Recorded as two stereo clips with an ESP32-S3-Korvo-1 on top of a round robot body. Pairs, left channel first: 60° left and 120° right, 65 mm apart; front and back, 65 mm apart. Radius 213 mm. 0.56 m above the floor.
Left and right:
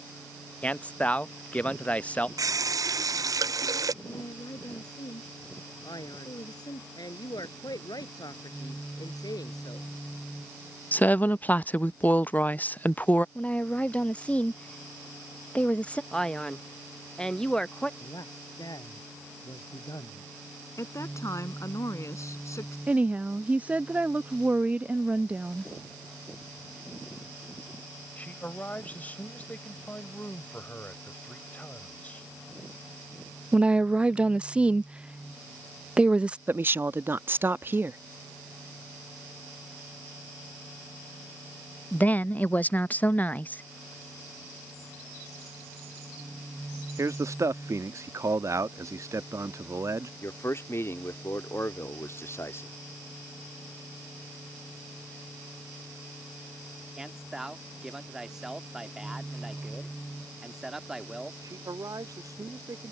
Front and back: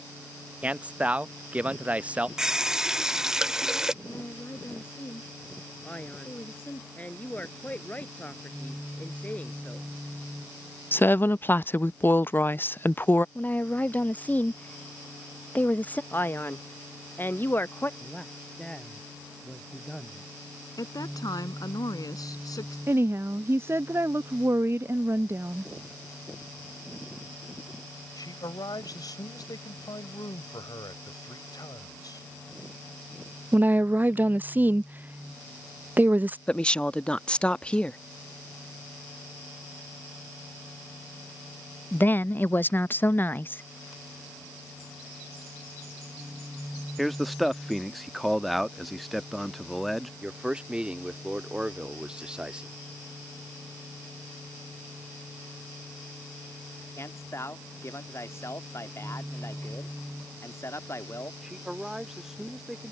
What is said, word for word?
Canst thou give unto thyself? Ion, and you are quite right, Socrates, in saying so. Serve on a platter with boiled rice and pour. When I arrived on the scene, they were the same. Ion, and you are quite right. That was begun. At that time, Honorius. Six... Anyhow, he said that I looked worried and run down. She arrives as soon as they can find room for her at the Three Towns. When I arrived on the scene, they were the... But Michal did not stop here. Then it was not so nice. Here's the stuff, Phoenix, he called out as he stepped onto the ledge. Your first meeting with Lord Orville was decisive. Canst thou give unto thyself thy bad and thy good, and set up thy will? She arrives as soon as they can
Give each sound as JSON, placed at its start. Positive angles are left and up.
{"t": 0.6, "sound": "a man speaking", "azimuth_deg": 120}
{"t": 2.4, "sound": "a running tap", "azimuth_deg": -100}
{"t": 4.0, "sound": "a woman speaking", "azimuth_deg": 55}
{"t": 5.8, "sound": "a man speaking", "azimuth_deg": 65}
{"t": 10.9, "sound": "a woman speaking", "azimuth_deg": 20}
{"t": 13.3, "sound": "a woman speaking", "azimuth_deg": 15}
{"t": 16.1, "sound": "a man speaking", "azimuth_deg": -10}
{"t": 18.0, "sound": "a man speaking", "azimuth_deg": 75}
{"t": 20.8, "sound": "a woman speaking", "azimuth_deg": 20}
{"t": 22.9, "sound": "a woman speaking", "azimuth_deg": -175}
{"t": 28.2, "sound": "a man speaking", "azimuth_deg": -5}
{"t": 33.5, "sound": "a woman speaking", "azimuth_deg": -175}
{"t": 36.5, "sound": "a woman speaking", "azimuth_deg": -70}
{"t": 41.9, "sound": "a woman speaking", "azimuth_deg": 20}
{"t": 47.0, "sound": "a man speaking", "azimuth_deg": -90}
{"t": 50.2, "sound": "a man speaking", "azimuth_deg": 105}
{"t": 57.0, "sound": "a man speaking", "azimuth_deg": -40}
{"t": 61.4, "sound": "a man speaking", "azimuth_deg": -95}